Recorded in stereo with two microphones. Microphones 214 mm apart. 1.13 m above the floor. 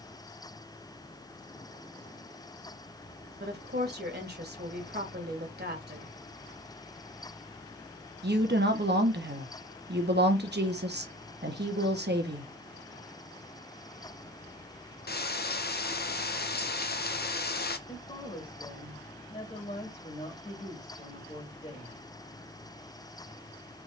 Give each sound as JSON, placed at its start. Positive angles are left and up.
{"t": 3.4, "sound": "a woman speaking", "side_deg": -50, "distance_m": 1.4}
{"t": 8.2, "sound": "a woman speaking", "side_deg": -50, "distance_m": 0.9}
{"t": 15.1, "sound": "frying", "side_deg": 50, "distance_m": 0.6}
{"t": 17.9, "sound": "a woman speaking", "side_deg": 35, "distance_m": 1.9}